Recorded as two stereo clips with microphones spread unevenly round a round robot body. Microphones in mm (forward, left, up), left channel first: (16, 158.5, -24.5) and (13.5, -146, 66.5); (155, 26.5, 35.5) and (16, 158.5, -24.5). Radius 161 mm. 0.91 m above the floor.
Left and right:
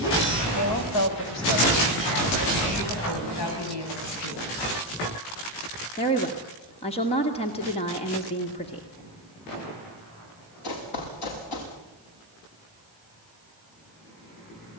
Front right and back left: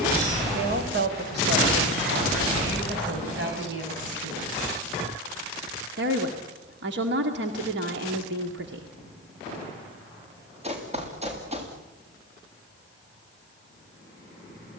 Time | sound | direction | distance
0.6 | a woman speaking | 115° left | 5 m
6.0 | a woman speaking | 155° left | 2.0 m
10.6 | running footsteps | 80° left | 8 m